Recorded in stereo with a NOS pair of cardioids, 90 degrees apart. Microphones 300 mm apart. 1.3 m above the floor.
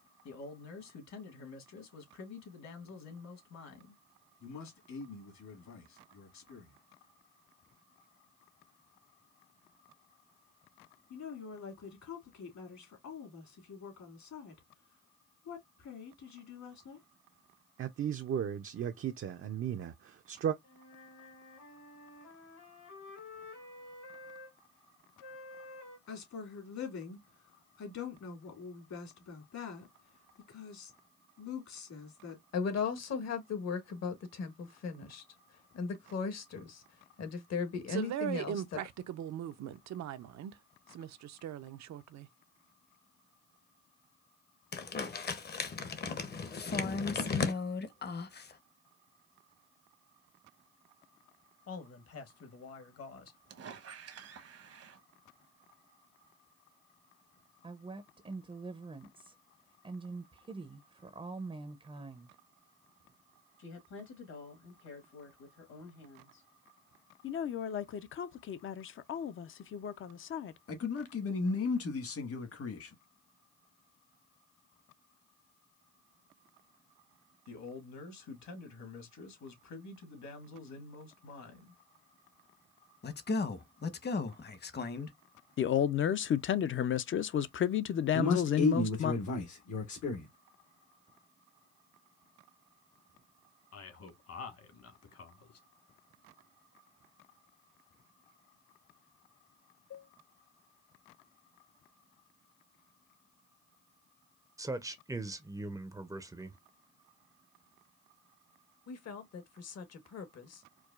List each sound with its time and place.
0.2 s a man speaking: 65° left, 2 m
4.4 s a man speaking: 65° left, 2 m
11.1 s a woman speaking: 65° left, 2.5 m
17.8 s a man speaking: 45° right, 0.5 m
20.6 s a flute: 70° left, 2.5 m
26.1 s a woman speaking: 65° left, 2.5 m
32.5 s a woman speaking: 60° left, 1.3 m
37.9 s a woman speaking: 65° right, 0.6 m
44.7 s crumpling: 35° left, 0.8 m
46.5 s a woman speaking: 35° left, 0.9 m
51.7 s a man speaking: 50° left, 1.2 m
53.5 s a squeak: 55° right, 0.9 m
57.6 s a woman speaking: 20° right, 0.6 m
63.6 s a woman speaking: 65° left, 2 m
67.2 s a woman speaking: 45° left, 0.5 m
70.7 s a man speaking: 50° left, 1.4 m
77.5 s a man speaking: 65° left, 2.0 m
83.0 s a man speaking: 35° left, 1.0 m
85.6 s a man speaking: 45° left, 0.5 m
88.1 s a man speaking: 70° left, 1.3 m
93.7 s a man speaking: 55° left, 1.5 m
99.9 s a cowbell: 60° left, 2.5 m
104.6 s a man speaking: 10° right, 0.5 m
108.9 s a woman speaking: 55° left, 1.2 m